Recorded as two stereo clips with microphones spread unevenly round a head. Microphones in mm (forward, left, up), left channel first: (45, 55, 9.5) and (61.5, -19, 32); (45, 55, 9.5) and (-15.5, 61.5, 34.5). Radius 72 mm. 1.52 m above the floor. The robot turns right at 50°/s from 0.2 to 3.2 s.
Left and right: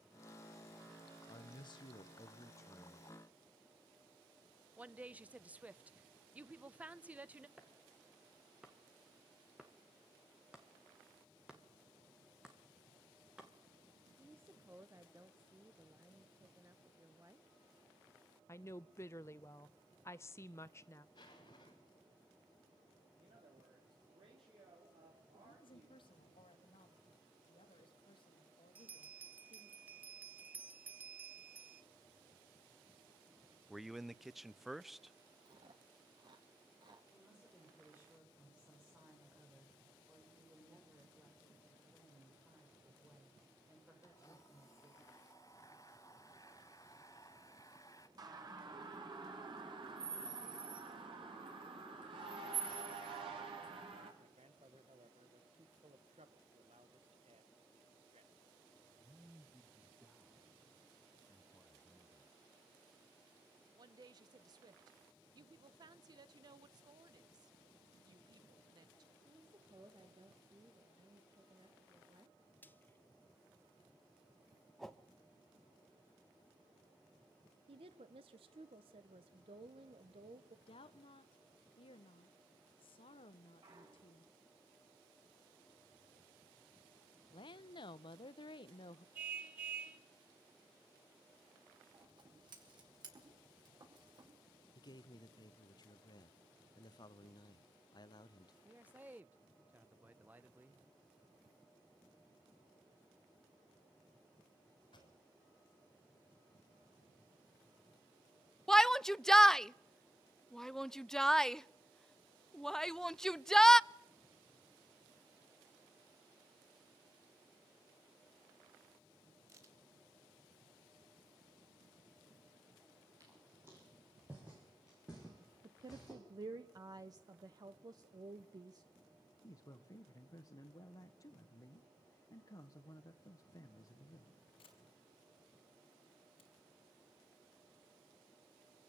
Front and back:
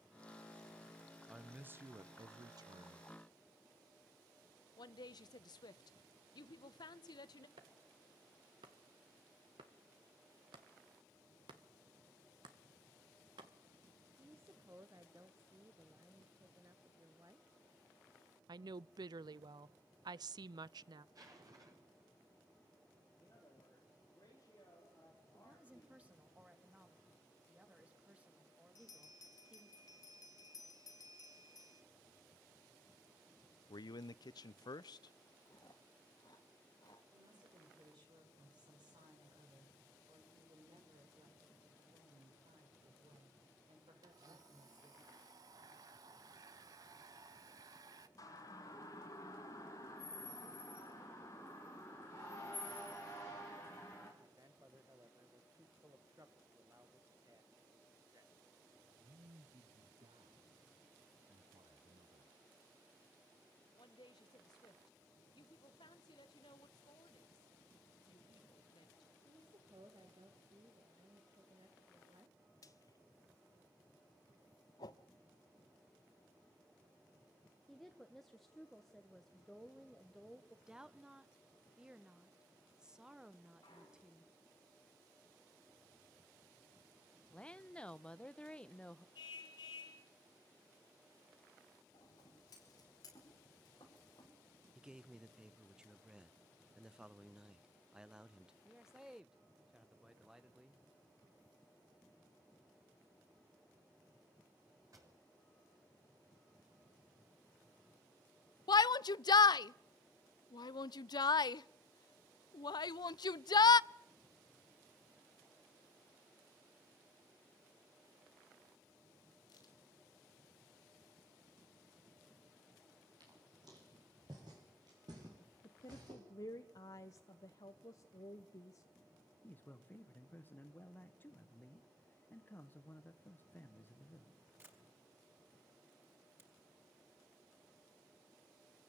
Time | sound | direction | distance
1.3 | a man speaking | 90° left | 1.1 m
4.8 | a woman speaking | 10° right | 1.2 m
7.6 | chopping | 165° right | 1.8 m
14.2 | a woman speaking | 140° right | 0.7 m
18.5 | a woman speaking | 155° left | 0.6 m
21.1 | a zipper | 160° left | 6 m
23.2 | a man speaking | 80° right | 4.5 m
25.3 | a woman speaking | 105° left | 2.5 m
28.8 | a bell | 65° right | 1.0 m
33.7 | a man speaking | 5° left | 0.7 m
35.5 | chewing | 60° right | 2 m
37.1 | a woman speaking | 155° right | 5 m
44.0 | a blender | 175° left | 1.1 m
48.2 | a siren | 40° right | 3.5 m
54.2 | a man speaking | 120° right | 1.3 m
59.0 | a man speaking | 175° right | 0.8 m
63.8 | a woman speaking | 60° right | 0.9 m
69.2 | a woman speaking | 140° right | 2.5 m
72.6 | frying | 25° left | 1.7 m
74.8 | a whoosh | 10° right | 1.2 m
77.7 | a woman speaking | 95° right | 1.1 m
80.7 | a woman speaking | 100° left | 0.9 m
83.6 | a clunk | 55° right | 8 m
87.3 | a woman speaking | 80° left | 0.8 m
89.2 | a car horn | 20° right | 3.5 m
91.9 | scissors | 55° right | 6.5 m
94.8 | a man speaking | 90° left | 0.8 m
98.7 | a man speaking | 130° right | 0.6 m
104.9 | a pop | 155° left | 7 m
108.7 | a shout | 10° left | 0.6 m
119.5 | a crack | 30° right | 6 m
123.2 | footsteps | 145° right | 5 m
125.6 | a woman speaking | 40° right | 1.0 m
129.4 | a man speaking | 60° left | 1.3 m
134.6 | a camera shutter | 125° left | 6 m